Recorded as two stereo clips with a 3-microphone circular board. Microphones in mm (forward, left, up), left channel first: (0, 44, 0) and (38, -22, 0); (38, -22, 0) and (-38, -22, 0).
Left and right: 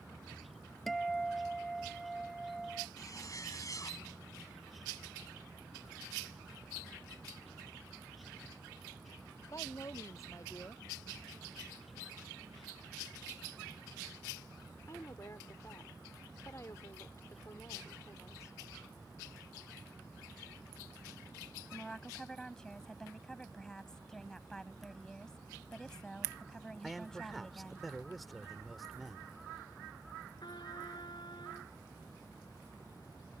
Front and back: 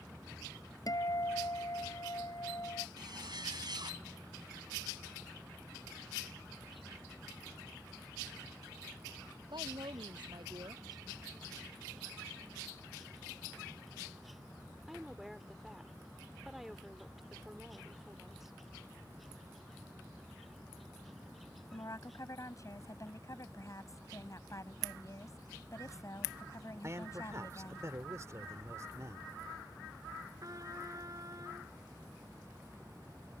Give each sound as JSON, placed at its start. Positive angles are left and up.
{"t": 0.9, "sound": "a guitar", "azimuth_deg": 30}
{"t": 3.0, "sound": "a zipper", "azimuth_deg": 160}
{"t": 9.5, "sound": "a woman speaking", "azimuth_deg": 170}
{"t": 14.9, "sound": "a woman speaking", "azimuth_deg": 95}
{"t": 21.7, "sound": "a woman speaking", "azimuth_deg": 40}
{"t": 26.8, "sound": "a man speaking", "azimuth_deg": -150}
{"t": 30.4, "sound": "a trumpet", "azimuth_deg": 135}